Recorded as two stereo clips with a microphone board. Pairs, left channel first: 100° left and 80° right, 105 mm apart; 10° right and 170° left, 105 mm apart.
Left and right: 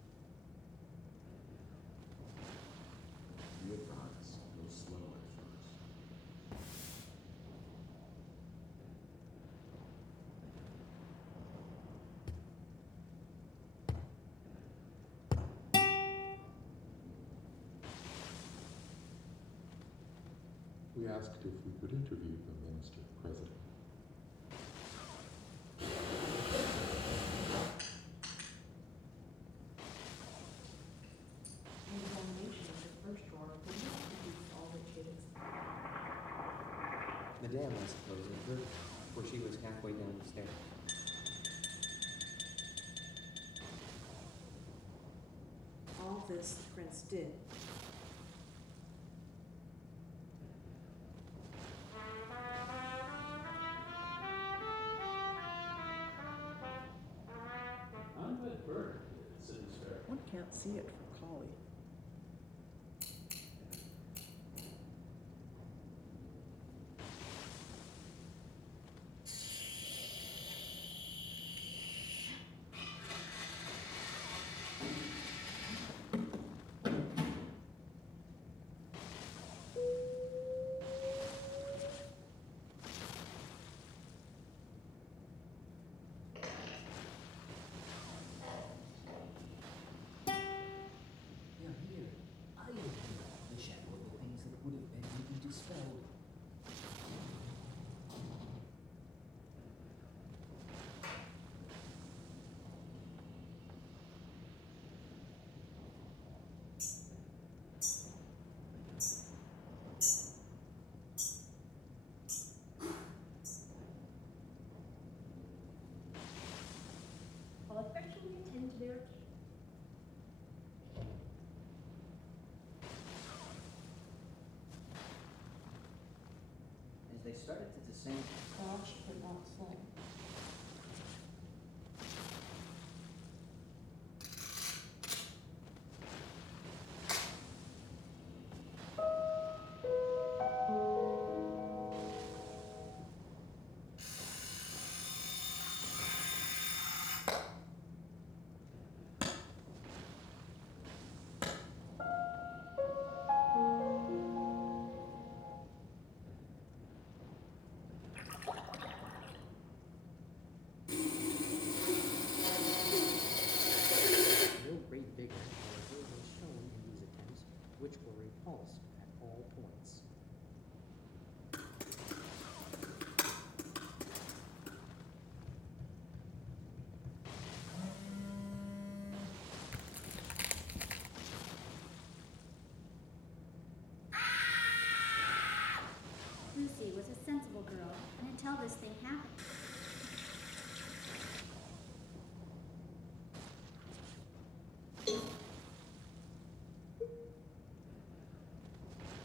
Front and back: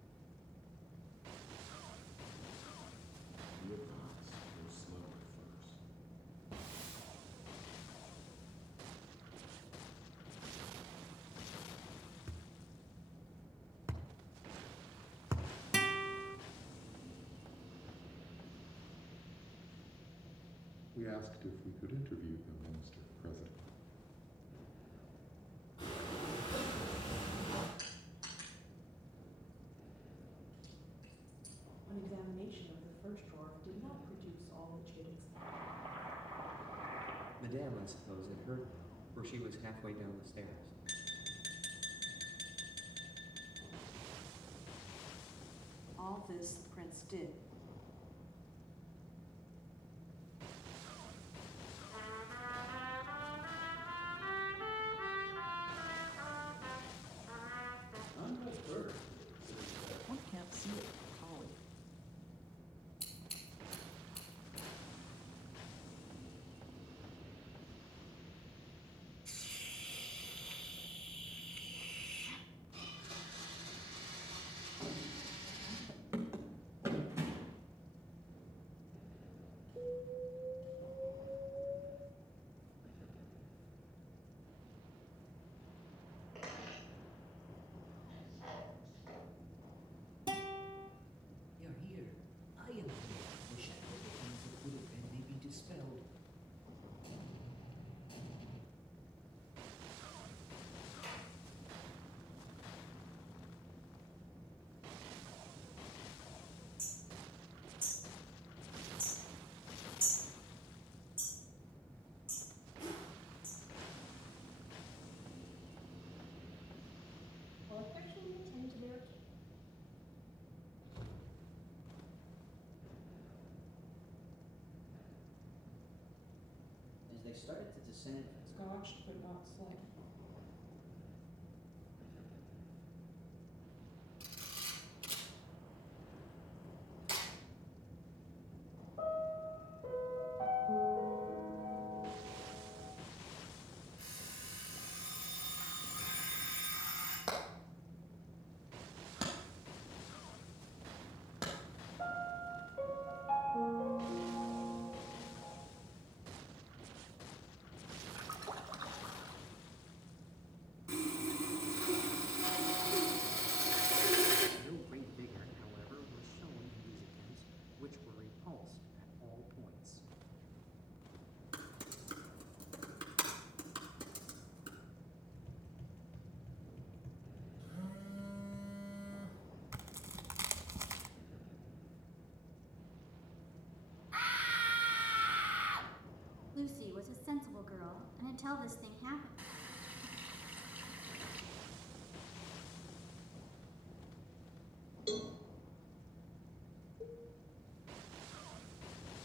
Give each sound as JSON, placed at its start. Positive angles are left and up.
{"t": 3.6, "sound": "a man speaking", "azimuth_deg": -170, "distance_m": 4.0}
{"t": 6.5, "sound": "a hiss", "azimuth_deg": -120, "distance_m": 6.0}
{"t": 12.3, "sound": "a thud", "azimuth_deg": 115, "distance_m": 1.0}
{"t": 15.7, "sound": "a guitar", "azimuth_deg": 85, "distance_m": 0.9}
{"t": 20.9, "sound": "a man speaking", "azimuth_deg": -85, "distance_m": 3.0}
{"t": 25.8, "sound": "breathing", "azimuth_deg": -60, "distance_m": 7.0}
{"t": 27.8, "sound": "crushing", "azimuth_deg": -140, "distance_m": 9.5}
{"t": 31.9, "sound": "a woman speaking", "azimuth_deg": -120, "distance_m": 6.0}
{"t": 35.4, "sound": "boiling", "azimuth_deg": -165, "distance_m": 5.5}
{"t": 37.4, "sound": "a man speaking", "azimuth_deg": 160, "distance_m": 3.0}
{"t": 40.9, "sound": "tapping", "azimuth_deg": 130, "distance_m": 2.5}
{"t": 46.0, "sound": "a woman speaking", "azimuth_deg": -75, "distance_m": 1.7}
{"t": 51.9, "sound": "a trumpet", "azimuth_deg": -125, "distance_m": 2.5}
{"t": 58.1, "sound": "a man speaking", "azimuth_deg": -85, "distance_m": 5.0}
{"t": 60.1, "sound": "a woman speaking", "azimuth_deg": -125, "distance_m": 1.1}
{"t": 63.0, "sound": "scissors", "azimuth_deg": -95, "distance_m": 3.0}
{"t": 69.2, "sound": "a hiss", "azimuth_deg": -95, "distance_m": 1.2}
{"t": 72.7, "sound": "a blender", "azimuth_deg": -165, "distance_m": 5.0}
{"t": 74.8, "sound": "running footsteps", "azimuth_deg": -120, "distance_m": 1.5}
{"t": 79.8, "sound": "an alarm", "azimuth_deg": 110, "distance_m": 2.5}
{"t": 86.3, "sound": "a squeak", "azimuth_deg": -105, "distance_m": 6.0}
{"t": 90.3, "sound": "a guitar", "azimuth_deg": 135, "distance_m": 1.8}
{"t": 91.6, "sound": "a man speaking", "azimuth_deg": -110, "distance_m": 3.5}
{"t": 97.0, "sound": "an explosion", "azimuth_deg": -50, "distance_m": 2.5}
{"t": 101.0, "sound": "a clap", "azimuth_deg": -105, "distance_m": 5.0}
{"t": 106.8, "sound": "hammering", "azimuth_deg": -120, "distance_m": 8.0}
{"t": 112.8, "sound": "a whoosh", "azimuth_deg": -55, "distance_m": 4.5}
{"t": 117.7, "sound": "a woman speaking", "azimuth_deg": -140, "distance_m": 5.5}
{"t": 120.8, "sound": "a whoosh", "azimuth_deg": -50, "distance_m": 1.5}
{"t": 127.1, "sound": "a man speaking", "azimuth_deg": -145, "distance_m": 5.5}
{"t": 128.5, "sound": "a woman speaking", "azimuth_deg": -55, "distance_m": 3.0}
{"t": 134.2, "sound": "a camera shutter", "azimuth_deg": -160, "distance_m": 3.5}
{"t": 139.0, "sound": "a piano", "azimuth_deg": -155, "distance_m": 6.5}
{"t": 144.0, "sound": "an alarm clock", "azimuth_deg": -65, "distance_m": 6.5}
{"t": 147.3, "sound": "hammering", "azimuth_deg": -110, "distance_m": 4.5}
{"t": 152.0, "sound": "a piano", "azimuth_deg": -100, "distance_m": 4.0}
{"t": 158.2, "sound": "a splash", "azimuth_deg": -145, "distance_m": 1.2}
{"t": 160.9, "sound": "sawing", "azimuth_deg": 125, "distance_m": 1.6}
{"t": 164.6, "sound": "a man speaking", "azimuth_deg": 135, "distance_m": 1.3}
{"t": 171.5, "sound": "typing on a keyboard", "azimuth_deg": 170, "distance_m": 2.0}
{"t": 175.3, "sound": "tapping", "azimuth_deg": -85, "distance_m": 3.5}
{"t": 177.6, "sound": "a phone buzzing", "azimuth_deg": -145, "distance_m": 8.5}
{"t": 179.7, "sound": "tearing paper", "azimuth_deg": -145, "distance_m": 0.7}
{"t": 184.1, "sound": "a scream", "azimuth_deg": -130, "distance_m": 1.4}
{"t": 186.6, "sound": "a woman speaking", "azimuth_deg": 150, "distance_m": 1.7}
{"t": 189.4, "sound": "a running tap", "azimuth_deg": -160, "distance_m": 0.9}
{"t": 195.1, "sound": "a cowbell", "azimuth_deg": -175, "distance_m": 1.1}
{"t": 197.0, "sound": "a cowbell", "azimuth_deg": -150, "distance_m": 2.0}